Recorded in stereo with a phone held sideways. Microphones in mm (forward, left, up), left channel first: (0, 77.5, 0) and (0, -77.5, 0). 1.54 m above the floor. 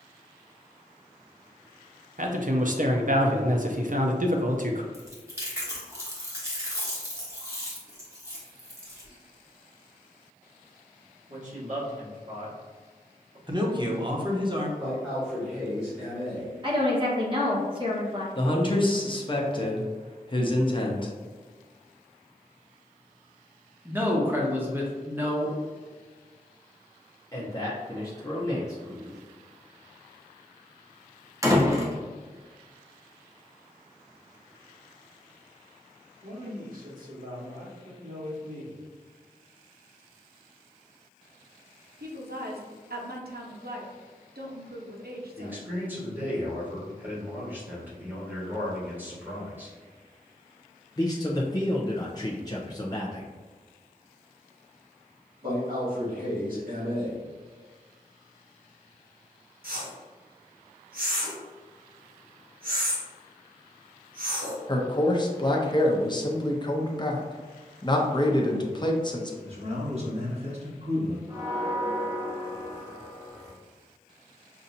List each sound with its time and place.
2.2 s a man speaking: 60° right (ahead or behind), 0.6 m
4.9 s chewing: 20° right (ahead or behind), 1.2 m
11.3 s a man speaking: 50° right (ahead or behind), 1.6 m
13.5 s a man speaking: 30° right (ahead or behind), 0.8 m
14.8 s a man speaking: 5° right (ahead or behind), 1.3 m
16.6 s a woman speaking: 35° right (ahead or behind), 1.2 m
18.4 s a man speaking: 35° left (ahead or behind), 0.8 m
23.9 s a man speaking: 15° right (ahead or behind), 0.7 m
27.3 s a man speaking: 20° left (ahead or behind), 0.8 m
31.4 s a door slam: 20° right (ahead or behind), 0.8 m
36.2 s a man speaking: 60° right (ahead or behind), 1.6 m
42.0 s a woman speaking: 85° right, 0.8 m
45.4 s a man speaking: 10° right (ahead or behind), 1.6 m
51.0 s a man speaking: 25° left (ahead or behind), 0.5 m
55.4 s a man speaking: 65° right (ahead or behind), 2.0 m
59.6 s a whoosh: 75° right (ahead or behind), 0.9 m
64.7 s a man speaking: 30° left (ahead or behind), 0.6 m
69.4 s a man speaking: 40° right (ahead or behind), 1.8 m
71.3 s a bell: 25° right (ahead or behind), 1.0 m